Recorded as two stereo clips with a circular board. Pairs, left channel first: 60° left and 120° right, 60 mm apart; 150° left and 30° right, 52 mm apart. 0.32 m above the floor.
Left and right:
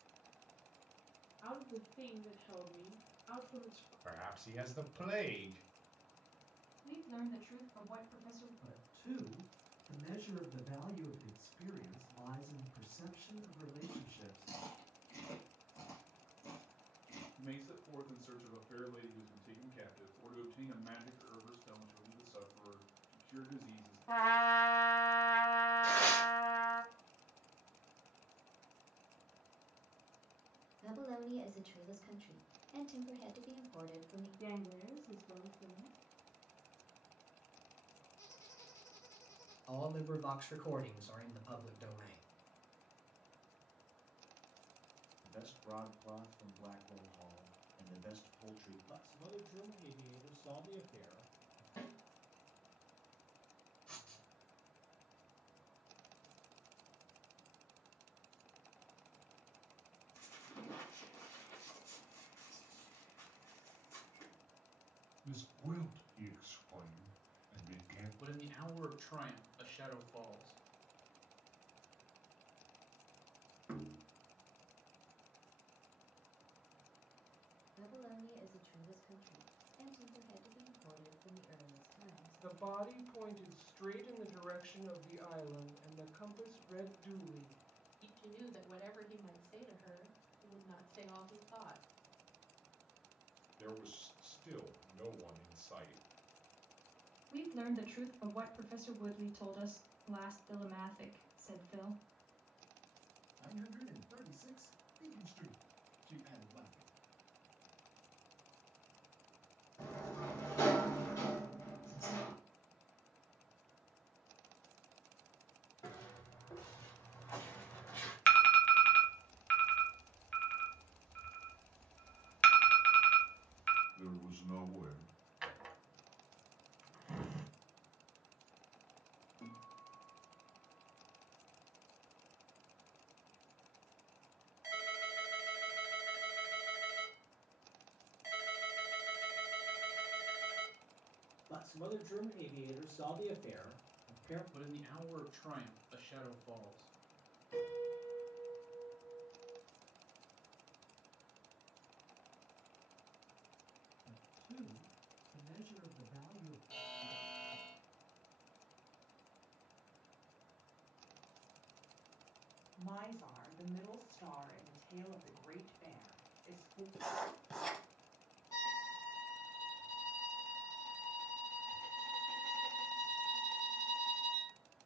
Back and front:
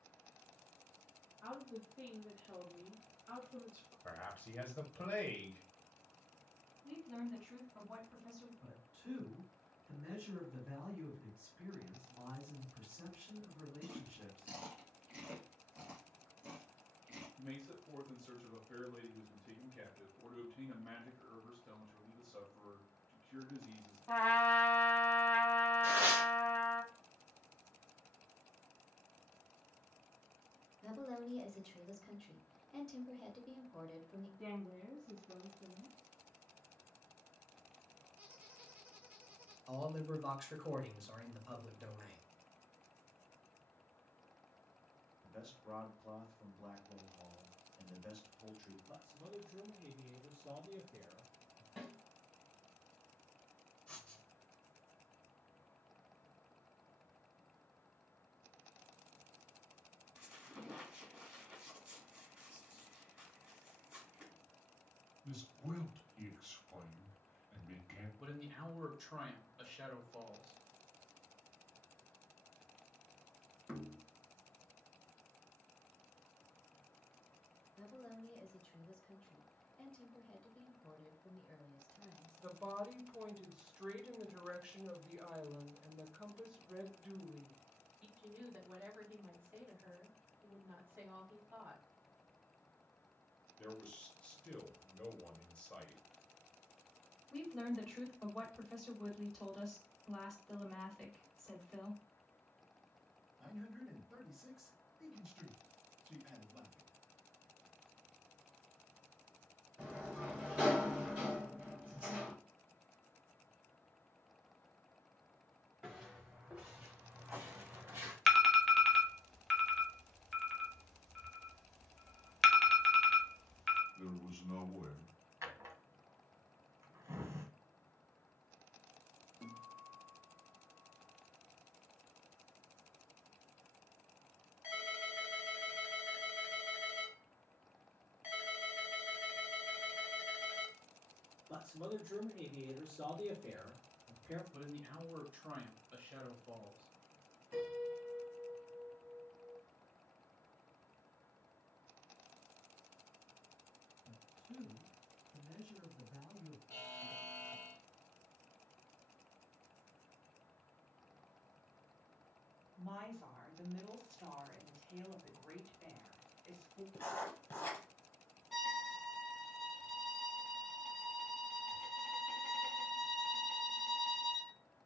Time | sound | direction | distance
1.4 | a woman speaking | 5° left | 1.4 m
4.0 | a man speaking | 170° left | 1.0 m
6.8 | a woman speaking | 45° left | 2.5 m
8.6 | a man speaking | 25° left | 2.5 m
13.8 | chewing | 35° left | 1.7 m
17.4 | a man speaking | 60° left | 1.0 m
24.1 | a trumpet | 100° left | 0.6 m
25.8 | tearing paper | 15° left | 1.3 m
30.8 | a woman speaking | 135° right | 0.9 m
34.4 | a woman speaking | 60° left | 2 m
38.2 | a squeak | 30° left | 1.1 m
39.7 | a man speaking | 40° left | 0.9 m
45.2 | a man speaking | 140° right | 1.4 m
48.9 | a man speaking | 5° left | 2 m
51.8 | a snare drum | 55° left | 1.8 m
53.9 | writing | 115° left | 1.0 m
60.1 | a squeak | 40° left | 2 m
65.2 | a man speaking | 110° right | 1.3 m
68.2 | a man speaking | 35° left | 1.2 m
73.7 | knocking | 95° right | 1.1 m
77.8 | a woman speaking | 90° left | 1.1 m
82.4 | a woman speaking | 10° left | 0.9 m
88.2 | a woman speaking | 5° right | 1.6 m
93.6 | a man speaking | 170° right | 0.9 m
97.3 | a woman speaking | 120° right | 1.7 m
103.4 | a man speaking | 105° right | 1.3 m
109.8 | a sliding door | 40° left | 2.5 m
115.8 | footsteps | 55° left | 1.6 m
118.3 | an alarm | 60° left | 0.5 m
124.0 | a man speaking | 115° right | 1.2 m
125.4 | a drawer | 40° right | 0.5 m
129.4 | a guitar | 45° left | 0.9 m
134.6 | a ringtone | 75° right | 1.7 m
141.5 | a man speaking | 30° left | 2.5 m
144.5 | a man speaking | 55° right | 1.0 m
147.5 | a piano | 10° left | 2 m
154.0 | a man speaking | 95° right | 2 m
156.7 | a buzzer | 135° left | 0.6 m
162.8 | a woman speaking | 60° left | 1.8 m
166.9 | writing | 140° left | 0.9 m
168.5 | a violin | 60° left | 0.7 m